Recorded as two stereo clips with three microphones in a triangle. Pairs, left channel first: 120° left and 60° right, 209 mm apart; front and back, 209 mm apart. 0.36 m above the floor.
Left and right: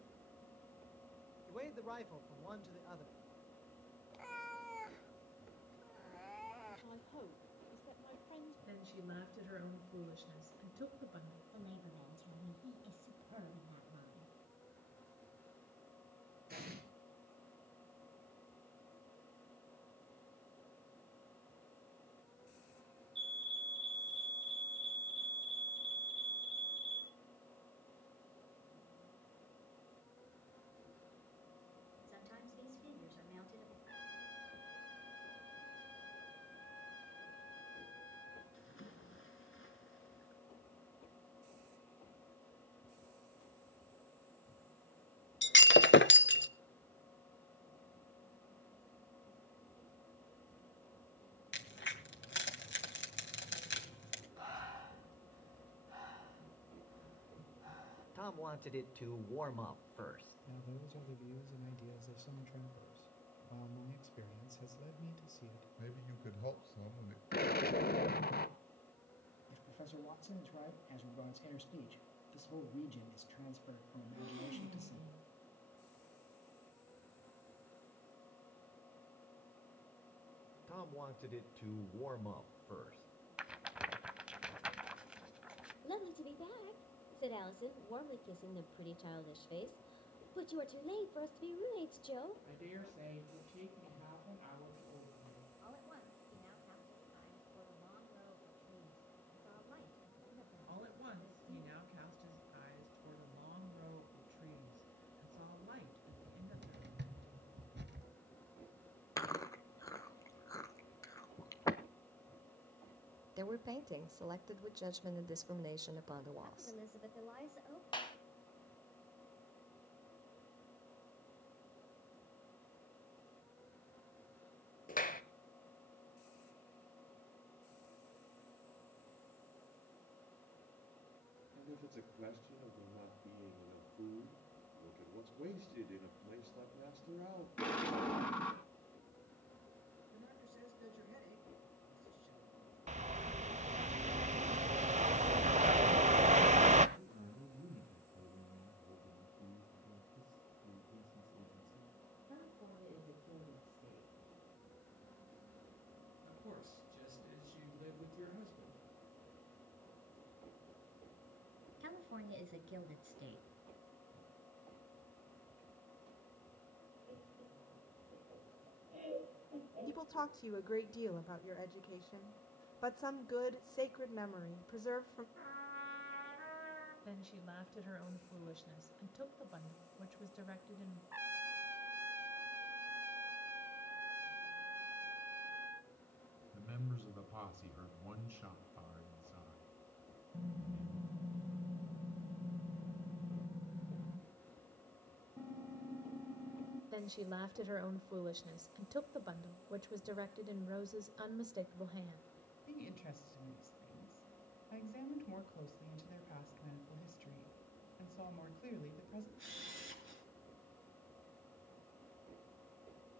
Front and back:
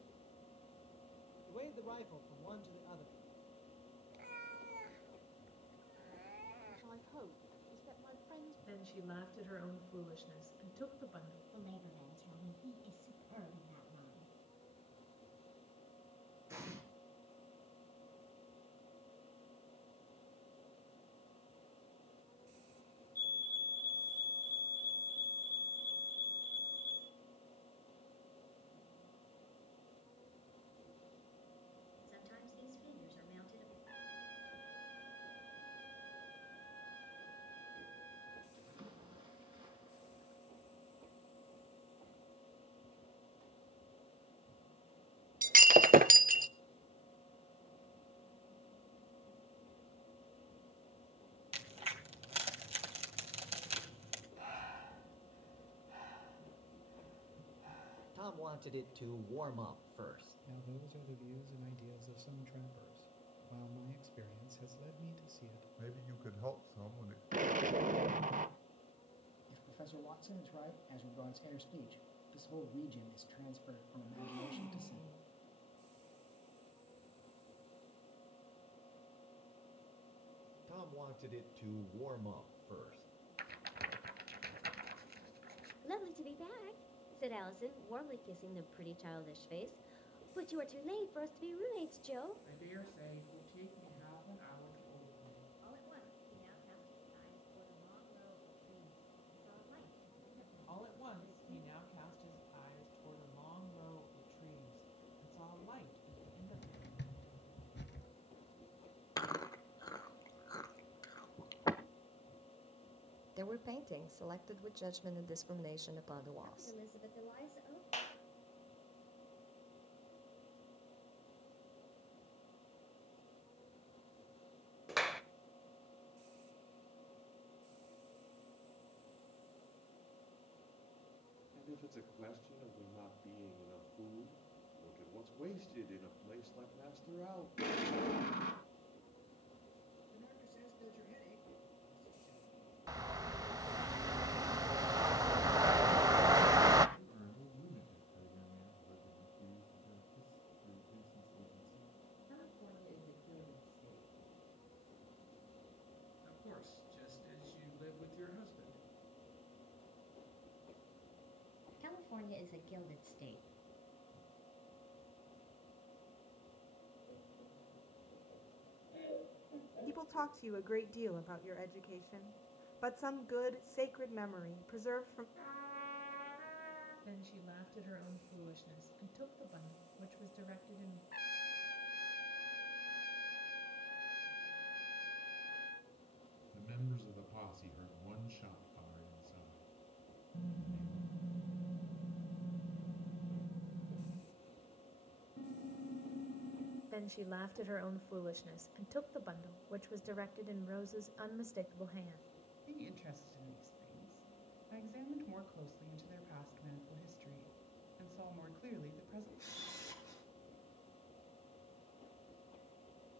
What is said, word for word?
He waved the rifle from one to the other. My hope is that my friends... Then she laughed at her own foolishness and took the bundle. The neighborman told me he is superb in that line. Sometimes these figures are mounted up. Tom wanted it to warm up first. Now those are the views and ideas of some trappers, while my experience has led me to see it. Maybe you could help some when it... If Professor Watson is right as regards air speech, this whole region is transferred from imagination to symbol. Tom wanted it to warm up first. Lovely to be back, said Allison, warmly kissing the pretty childish face. But you are too late for us to be roommates, Joe. I dare say it will take me half an hour to overhaul. All at once, we now have to decide for the long row of trees. I saw a light ahead of them. All at once, he now cast his eyes toward a long row of trees and saw a light at the end of them. There were paintings selected with judgment and discrimination upon the walls. That was Elizabeth Eliza Oak. And if it's a question of there not being enough food, look at what's wasted in a place like Master Out. The doctor says that your headache is showing. California is a great state. Of course, just as you live with your husband. California is a gilded state. People talk to you a great deal about your education, but some good, sacred memory preserved from... Then she laughed at her own foolishness and took the bundle, which was directed in... The members of the posse heard one shot fired inside. Then she laughed at her own foolishness and took the bundle, which was directed in Rose's unmistakable hand. Being interested in these things, I examined more closely into their past medical history and saw more clearly the present.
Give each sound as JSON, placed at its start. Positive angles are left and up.
{"t": 1.5, "sound": "a man speaking", "azimuth_deg": 30, "distance_m": 1.2}
{"t": 4.1, "sound": "a cat meowing", "azimuth_deg": -150, "distance_m": 0.7}
{"t": 6.7, "sound": "a woman speaking", "azimuth_deg": 130, "distance_m": 1.5}
{"t": 8.7, "sound": "a woman speaking", "azimuth_deg": -85, "distance_m": 5.0}
{"t": 11.5, "sound": "a woman speaking", "azimuth_deg": -120, "distance_m": 5.0}
{"t": 16.5, "sound": "an explosion", "azimuth_deg": -105, "distance_m": 4.0}
{"t": 23.1, "sound": "a fire alarm", "azimuth_deg": -45, "distance_m": 5.5}
{"t": 32.1, "sound": "a woman speaking", "azimuth_deg": 20, "distance_m": 5.5}
{"t": 33.9, "sound": "a trumpet", "azimuth_deg": -80, "distance_m": 3.0}
{"t": 38.5, "sound": "a splash", "azimuth_deg": 110, "distance_m": 2.5}
{"t": 45.4, "sound": "breaking glass", "azimuth_deg": 135, "distance_m": 0.7}
{"t": 51.5, "sound": "a crack", "azimuth_deg": 125, "distance_m": 2.5}
{"t": 54.4, "sound": "breathing", "azimuth_deg": -130, "distance_m": 4.0}
{"t": 58.1, "sound": "a man speaking", "azimuth_deg": -170, "distance_m": 1.4}
{"t": 60.5, "sound": "a man speaking", "azimuth_deg": 155, "distance_m": 1.7}
{"t": 65.8, "sound": "a man speaking", "azimuth_deg": 105, "distance_m": 1.6}
{"t": 67.3, "sound": "an explosion", "azimuth_deg": 140, "distance_m": 0.7}
{"t": 69.5, "sound": "a man speaking", "azimuth_deg": 65, "distance_m": 2.5}
{"t": 74.0, "sound": "a gasp", "azimuth_deg": -80, "distance_m": 2.0}
{"t": 80.7, "sound": "a man speaking", "azimuth_deg": -160, "distance_m": 1.2}
{"t": 83.4, "sound": "a rattle", "azimuth_deg": -145, "distance_m": 1.0}
{"t": 85.8, "sound": "a woman speaking", "azimuth_deg": 80, "distance_m": 1.2}
{"t": 92.4, "sound": "a woman speaking", "azimuth_deg": -5, "distance_m": 7.0}
{"t": 95.6, "sound": "a woman speaking", "azimuth_deg": -140, "distance_m": 1.9}
{"t": 100.7, "sound": "a woman speaking", "azimuth_deg": -55, "distance_m": 2.5}
{"t": 106.1, "sound": "a cupboard door", "azimuth_deg": -30, "distance_m": 1.1}
{"t": 109.2, "sound": "chewing", "azimuth_deg": 60, "distance_m": 1.1}
{"t": 113.4, "sound": "a woman speaking", "azimuth_deg": -120, "distance_m": 1.0}
{"t": 116.4, "sound": "a woman speaking", "azimuth_deg": 25, "distance_m": 1.2}
{"t": 117.9, "sound": "a clap", "azimuth_deg": 55, "distance_m": 1.9}
{"t": 124.9, "sound": "a clap", "azimuth_deg": 90, "distance_m": 1.0}
{"t": 131.6, "sound": "a man speaking", "azimuth_deg": -90, "distance_m": 6.0}
{"t": 137.6, "sound": "an explosion", "azimuth_deg": 35, "distance_m": 3.5}
{"t": 140.1, "sound": "a man speaking", "azimuth_deg": -45, "distance_m": 6.0}
{"t": 142.9, "sound": "a bird", "azimuth_deg": -110, "distance_m": 0.9}
{"t": 147.0, "sound": "a man speaking", "azimuth_deg": -10, "distance_m": 3.5}
{"t": 152.3, "sound": "a woman speaking", "azimuth_deg": -10, "distance_m": 7.0}
{"t": 156.2, "sound": "a man speaking", "azimuth_deg": -15, "distance_m": 5.5}
{"t": 161.8, "sound": "a woman speaking", "azimuth_deg": -45, "distance_m": 2.5}
{"t": 167.1, "sound": "laughter", "azimuth_deg": -15, "distance_m": 2.0}
{"t": 169.9, "sound": "a woman speaking", "azimuth_deg": 65, "distance_m": 0.9}
{"t": 175.4, "sound": "a trumpet", "azimuth_deg": -40, "distance_m": 3.5}
{"t": 177.1, "sound": "a woman speaking", "azimuth_deg": -145, "distance_m": 1.9}
{"t": 181.1, "sound": "a trumpet", "azimuth_deg": 15, "distance_m": 0.7}
{"t": 186.5, "sound": "a man speaking", "azimuth_deg": -140, "distance_m": 3.5}
{"t": 190.3, "sound": "typing on a keyboard", "azimuth_deg": 15, "distance_m": 3.0}
{"t": 196.9, "sound": "a woman speaking", "azimuth_deg": -115, "distance_m": 1.1}
{"t": 202.7, "sound": "a woman speaking", "azimuth_deg": 155, "distance_m": 2.5}
{"t": 209.4, "sound": "a camera shutter", "azimuth_deg": -75, "distance_m": 6.5}